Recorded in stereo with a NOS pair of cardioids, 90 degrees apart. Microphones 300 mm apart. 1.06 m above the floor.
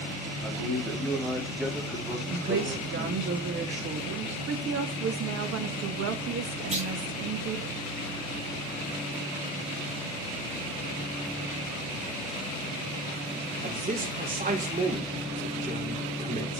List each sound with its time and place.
0.4 s a man speaking: 5° left, 6 m; by 3.3 s 10° right, 7 m
2.3 s a woman speaking: 40° right, 1.8 m
4.5 s a woman speaking: 55° right, 1.9 m
6.7 s a clunk: 25° right, 2 m
13.6 s a man speaking: 30° right, 3.5 m